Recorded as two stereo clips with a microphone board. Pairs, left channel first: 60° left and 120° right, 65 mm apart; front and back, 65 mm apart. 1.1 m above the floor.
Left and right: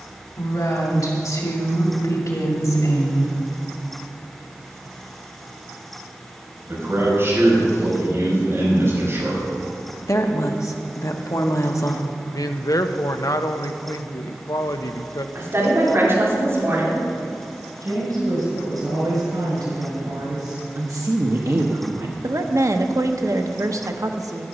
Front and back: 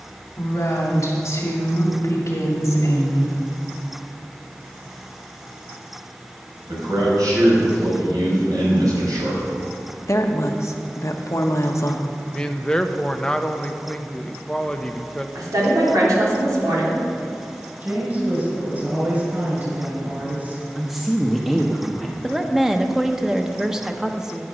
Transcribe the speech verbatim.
Round two begins in The crowd cheered for both the youth and Mister Sharp. There it was, about four miles off. Men therefore not only cling to equality because... I studied my French lesson this morning. James Whisper was always kind to young artists. Unseemly anyway. But let men, according to their diverse hypotheses,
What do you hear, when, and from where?
0.4 s a woman speaking: 30° left, 2.5 m
6.7 s a man speaking: 170° right, 5.5 m
10.0 s a woman speaking: 30° left, 1.2 m
12.3 s a man speaking: 75° left, 0.8 m
15.3 s a woman speaking: 165° right, 3.5 m
17.8 s a woman speaking: 120° right, 5.5 m
20.8 s a woman speaking: 95° right, 0.8 m
22.2 s a woman speaking: 100° right, 0.9 m